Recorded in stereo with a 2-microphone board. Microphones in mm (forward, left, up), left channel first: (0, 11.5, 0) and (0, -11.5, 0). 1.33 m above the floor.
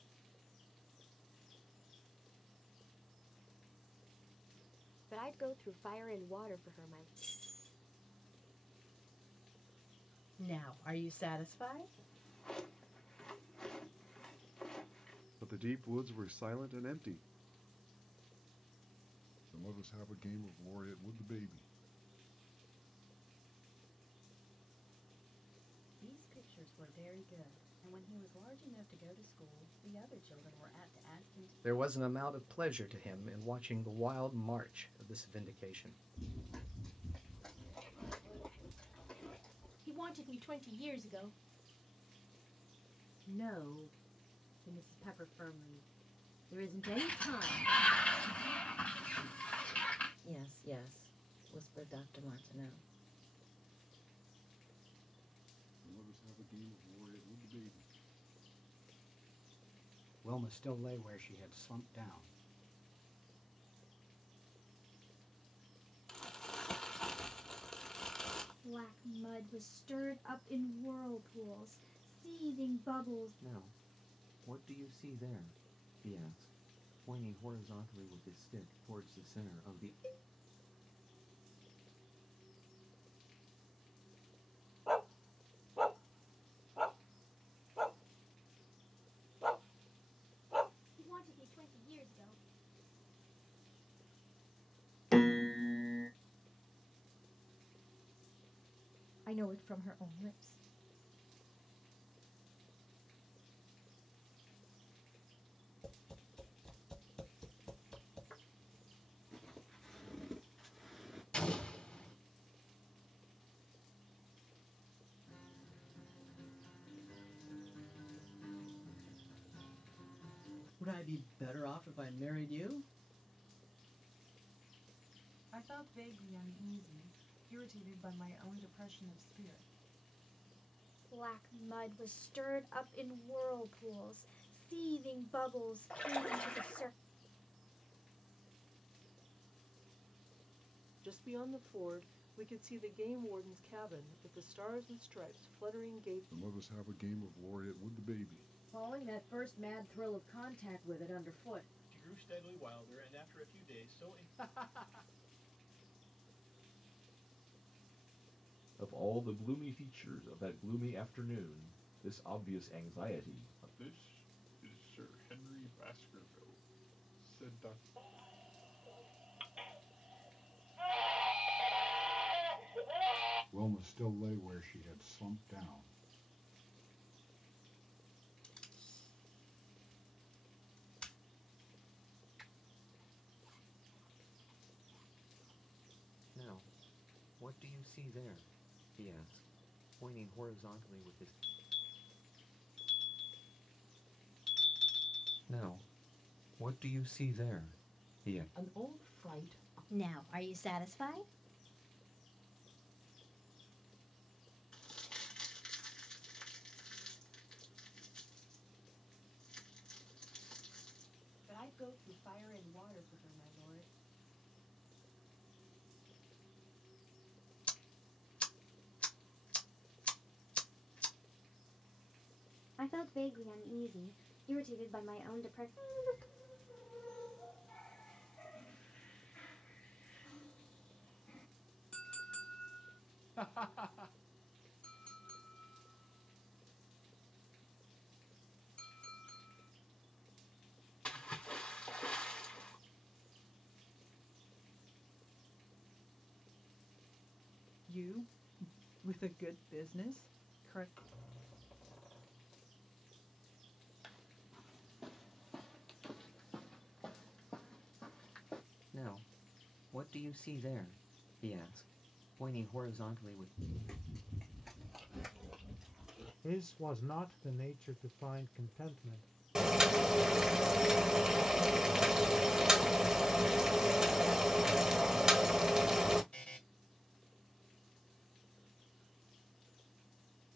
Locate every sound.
5.1 s a woman speaking: 25° left (ahead or behind), 0.6 m
7.2 s keys jangling: 30° left (ahead or behind), 1.3 m
10.4 s a woman speaking: 80° left, 1.2 m
12.0 s a drawer: 35° left (ahead or behind), 1.2 m
15.4 s a man speaking: 65° right (ahead or behind), 0.6 m
19.5 s a man speaking: 40° left (ahead or behind), 0.7 m
26.0 s a woman speaking: 85° left, 2.5 m
31.6 s a man speaking: 50° right (ahead or behind), 0.8 m
36.2 s running footsteps: 5° left (ahead or behind), 2 m; by 39.8 s 50° left (ahead or behind), 3 m
39.9 s a woman speaking: 5° right (ahead or behind), 1.2 m
43.3 s a woman speaking: 80° left, 2.5 m
46.8 s a sliding door: 85° left, 3 m
50.2 s a woman speaking: 50° left (ahead or behind), 2.5 m
55.8 s a man speaking: 30° right (ahead or behind), 1.6 m
60.2 s a man speaking: 50° left (ahead or behind), 1.1 m
66.1 s crumpling: 25° left (ahead or behind), 0.9 m
68.6 s a woman speaking: 10° left (ahead or behind), 1.0 m
73.4 s a man speaking: 5° right (ahead or behind), 0.8 m
80.0 s a cowbell: 40° left (ahead or behind), 0.7 m
84.9 s a dog barking: 15° right (ahead or behind), 0.8 m
91.0 s a woman speaking: 45° left (ahead or behind), 1.5 m
95.1 s a piano: 15° left (ahead or behind), 0.7 m
99.3 s a woman speaking: 35° left (ahead or behind), 1.2 m
105.8 s tapping: 25° left (ahead or behind), 1.5 m
108.3 s footsteps: 40° left (ahead or behind), 1.9 m; by 111.2 s 10° right (ahead or behind), 1.3 m
111.3 s an explosion: 50° left (ahead or behind), 1.6 m
115.3 s a guitar: 80° left, 2.5 m
120.8 s a man speaking: 50° left (ahead or behind), 1.3 m
125.5 s a woman speaking: 5° right (ahead or behind), 1.9 m
131.1 s a woman speaking: 70° left (ahead or behind), 0.9 m
135.9 s a splash: 85° left, 1.9 m
141.0 s a woman speaking: 55° right (ahead or behind), 0.7 m
146.3 s a man speaking: centre (ahead or behind), 0.6 m
148.7 s a woman speaking: 75° left (ahead or behind), 1.8 m
151.9 s a man speaking: 80° left, 2.5 m
154.4 s laughter: 45° left (ahead or behind), 1.0 m
158.8 s a man speaking: 40° left (ahead or behind), 1.1 m
163.8 s a man speaking: 45° left (ahead or behind), 2 m
168.0 s a baby crying: 40° right (ahead or behind), 0.9 m
173.5 s a man speaking: 20° right (ahead or behind), 1.2 m
178.4 s tape being pulled: 50° left (ahead or behind), 3.5 m
182.4 s a squeak: 10° right (ahead or behind), 1.9 m
186.3 s a man speaking: 75° left (ahead or behind), 1.0 m
191.4 s a bell: 20° left (ahead or behind), 1.9 m
195.5 s a man speaking: 55° left (ahead or behind), 0.9 m
198.6 s a woman speaking: 40° left (ahead or behind), 2.5 m
199.9 s a woman speaking: 15° left (ahead or behind), 0.9 m
204.7 s crumpling: 40° left (ahead or behind), 2 m
211.5 s a woman speaking: 85° left, 2 m
217.7 s ticking: 70° left (ahead or behind), 1.4 m
222.8 s a woman speaking: 65° left (ahead or behind), 0.8 m
225.8 s laughter: 70° left (ahead or behind), 0.7 m
231.9 s a clink: 45° left (ahead or behind), 2 m
233.4 s laughter: 60° left (ahead or behind), 1.0 m
234.8 s a clink: 60° left (ahead or behind), 2 m
241.1 s a splash: 65° left (ahead or behind), 3 m
247.9 s a woman speaking: 50° left (ahead or behind), 1.0 m
251.0 s a squeak: 75° left (ahead or behind), 1.8 m
254.0 s footsteps: 20° right (ahead or behind), 1.4 m; by 258.6 s 35° left (ahead or behind), 2.5 m
258.9 s a man speaking: 65° left (ahead or behind), 0.9 m
263.6 s running footsteps: 35° left (ahead or behind), 1.5 m; by 266.3 s 25° right (ahead or behind), 2 m
266.4 s a man speaking: 40° left (ahead or behind), 0.5 m
269.6 s boiling: 25° right (ahead or behind), 1.3 m
276.3 s a buzzer: 60° left (ahead or behind), 3 m